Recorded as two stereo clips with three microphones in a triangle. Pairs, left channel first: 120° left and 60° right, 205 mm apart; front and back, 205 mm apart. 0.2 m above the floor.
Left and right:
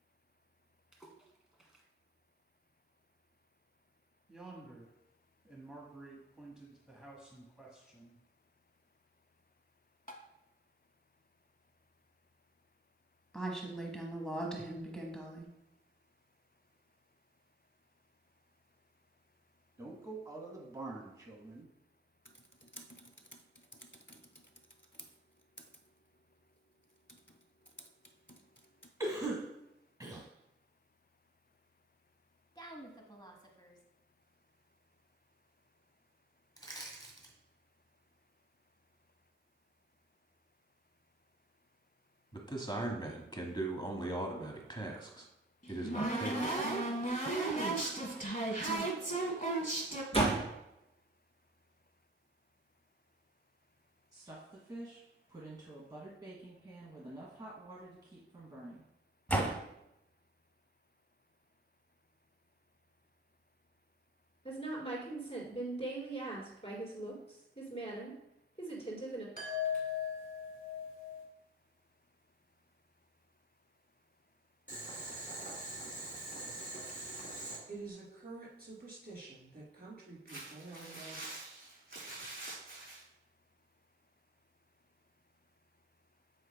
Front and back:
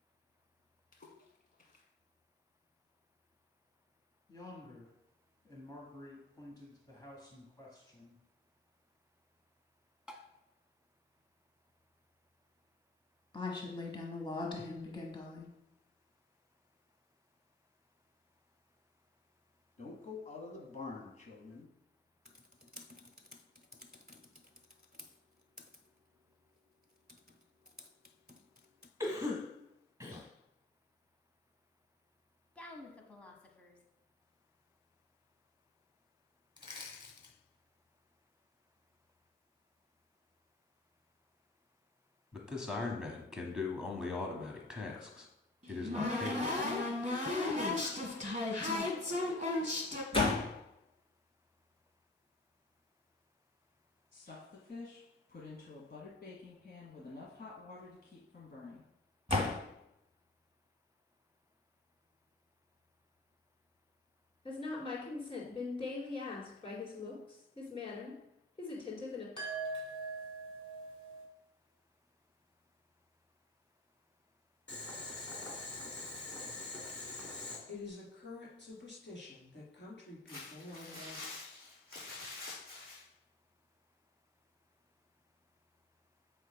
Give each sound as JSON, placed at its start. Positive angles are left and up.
{"t": 0.9, "sound": "a splash", "azimuth_deg": 25, "distance_m": 1.5}
{"t": 4.3, "sound": "a man speaking", "azimuth_deg": 20, "distance_m": 1.3}
{"t": 10.1, "sound": "tapping", "azimuth_deg": 95, "distance_m": 0.6}
{"t": 13.3, "sound": "a woman speaking", "azimuth_deg": 35, "distance_m": 1.1}
{"t": 19.8, "sound": "a man speaking", "azimuth_deg": 5, "distance_m": 1.5}
{"t": 22.2, "sound": "typing on a keyboard", "azimuth_deg": 145, "distance_m": 0.7}
{"t": 29.0, "sound": "a cough", "azimuth_deg": -115, "distance_m": 1.2}
{"t": 32.5, "sound": "a woman speaking", "azimuth_deg": 75, "distance_m": 1.1}
{"t": 36.6, "sound": "crushing", "azimuth_deg": 155, "distance_m": 1.5}
{"t": 42.3, "sound": "a man speaking", "azimuth_deg": 100, "distance_m": 1.0}
{"t": 45.6, "sound": "a cupboard door", "azimuth_deg": 145, "distance_m": 1.3}
{"t": 50.1, "sound": "a door slam", "azimuth_deg": 60, "distance_m": 1.8}
{"t": 54.1, "sound": "a woman speaking", "azimuth_deg": 5, "distance_m": 1.4}
{"t": 59.3, "sound": "a door slam", "azimuth_deg": -165, "distance_m": 1.0}
{"t": 64.5, "sound": "a woman speaking", "azimuth_deg": 60, "distance_m": 2.5}
{"t": 69.4, "sound": "a chime", "azimuth_deg": -55, "distance_m": 2.0}
{"t": 74.7, "sound": "boiling", "azimuth_deg": 80, "distance_m": 2.0}
{"t": 77.7, "sound": "a woman speaking", "azimuth_deg": -20, "distance_m": 3.0}
{"t": 80.3, "sound": "crumpling", "azimuth_deg": -45, "distance_m": 4.0}